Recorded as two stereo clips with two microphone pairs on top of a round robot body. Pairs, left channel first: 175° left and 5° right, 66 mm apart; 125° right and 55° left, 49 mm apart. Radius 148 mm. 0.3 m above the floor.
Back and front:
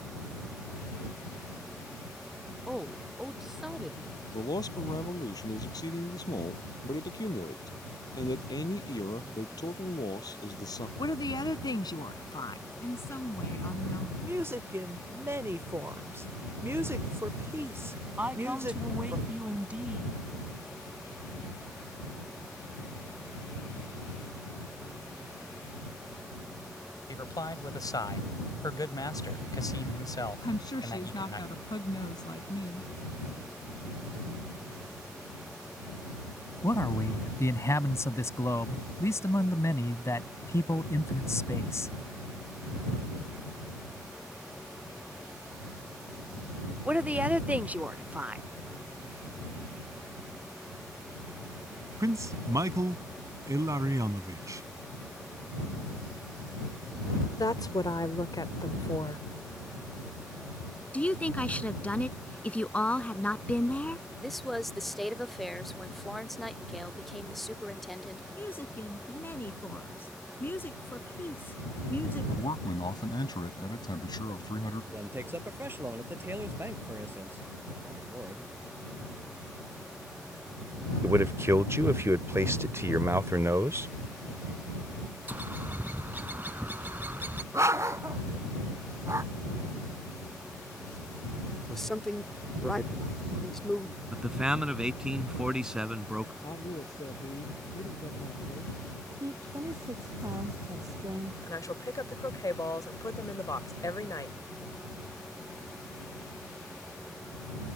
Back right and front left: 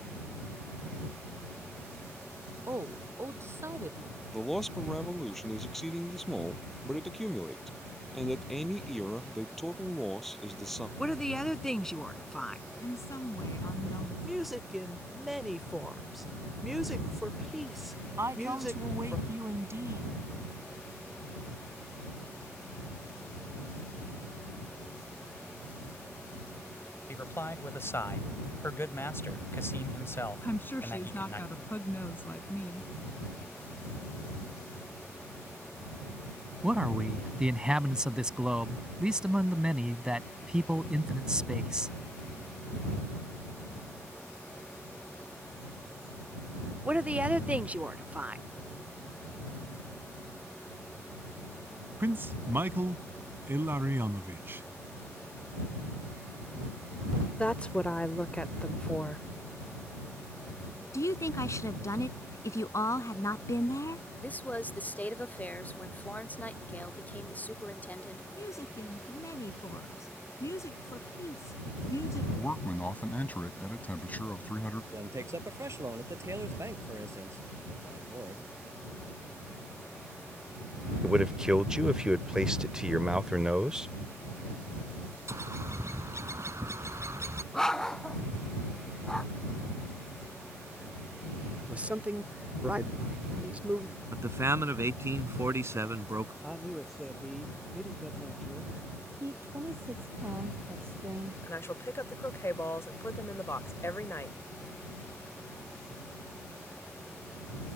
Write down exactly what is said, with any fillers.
Oh, oh, decidedly. The loss of a revolution is exceedingly small, but it accumulates, and at any era, the total loss is the sum. What are the other things you want to find? In some way unknown. Music in many forms. Music for peace. I come to await you indeed. He replied with a sigh. Her good master, Cassim himself. I'm sure she's not got a pug nose like me. What are we, the inhabitants of this globe, least among the many that people infinite space? What are the other things you are to find? Prince Michael Illarionovich. That's what I look at them for. Do you think I should have done it if you all had not been there? This was the state of affairs when Florence Nightingale became the superintendent. Music in many forms. Music for peace. Music. Workmen often enter it at a temperature of three hundred. One takes up a fresh loan at the tailor's bank, for instance. It would have killed you if you had placed it to your mouth or nose. Was something right in this movie? But the famine of eighteen forty-seven broke. I knew it said he didn't get my food. twenty-six pounds of stone. And I shall pick up the croquet balls and put them in the box every night.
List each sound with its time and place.
2.7 s a woman speaking: 75° left
4.3 s a man speaking: 150° left
11.0 s a woman speaking: 150° left
12.8 s a woman speaking: 135° right
14.2 s a woman speaking: 25° right
18.2 s a woman speaking: 60° left
27.1 s a man speaking: 160° right
30.4 s a woman speaking: 175° right
36.6 s a man speaking: 125° left
46.9 s a woman speaking: 25° left
52.0 s a man speaking: 20° left
57.3 s a woman speaking: 165° left
60.9 s a woman speaking: 115° right
64.2 s a woman speaking: 80° right
68.3 s a woman speaking: 125° right
72.4 s a man speaking: 175° left
74.9 s a man speaking: 50° left
81.0 s a man speaking: 10° right
85.3 s a bird: 50° left
87.5 s a dog barking: 50° right
91.7 s a man speaking: 70° left
94.1 s a man speaking: 70° left
96.4 s a man speaking: 140° left
99.2 s a woman speaking: 15° left
101.4 s a woman speaking: 150° right